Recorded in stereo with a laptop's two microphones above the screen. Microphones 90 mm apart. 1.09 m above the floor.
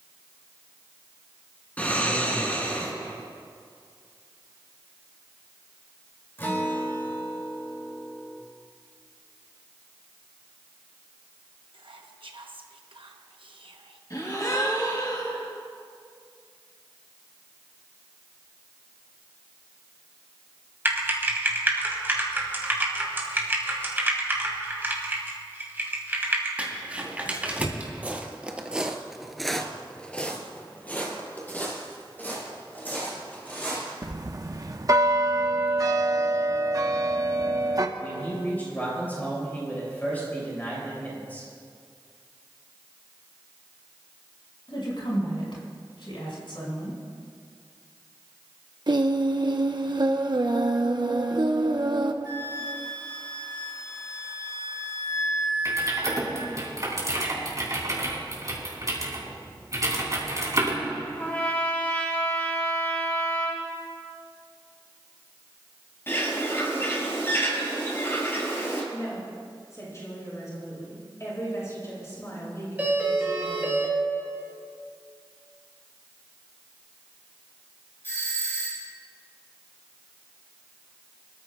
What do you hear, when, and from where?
1.8 s snoring: 20° left (ahead or behind), 2.5 m
6.4 s a guitar: 25° left (ahead or behind), 2.5 m
11.7 s whispering: 75° right (ahead or behind), 0.7 m
14.1 s a gasp: 45° left (ahead or behind), 1.6 m
20.9 s typing on a keyboard: 25° right (ahead or behind), 3 m
26.6 s crumpling: 15° right (ahead or behind), 2.5 m
28.0 s footsteps: 15° right (ahead or behind), 1.8 m; by 33.9 s 20° left (ahead or behind), 4.5 m
34.0 s a bell: 40° right (ahead or behind), 0.8 m
38.0 s a man speaking: 20° left (ahead or behind), 4.5 m
44.7 s a woman speaking: 65° left (ahead or behind), 5 m
48.9 s singing: 55° right (ahead or behind), 0.7 m
52.2 s a flute: 55° right (ahead or behind), 6.5 m
55.6 s typing on a keyboard: 40° right (ahead or behind), 3.5 m
61.2 s a trumpet: 20° left (ahead or behind), 1.6 m
66.1 s a bird: 30° left (ahead or behind), 5.5 m
68.9 s a woman speaking: 35° left (ahead or behind), 4.5 m
72.8 s a doorbell: 20° right (ahead or behind), 2.5 m
78.0 s a doorbell: 25° left (ahead or behind), 6 m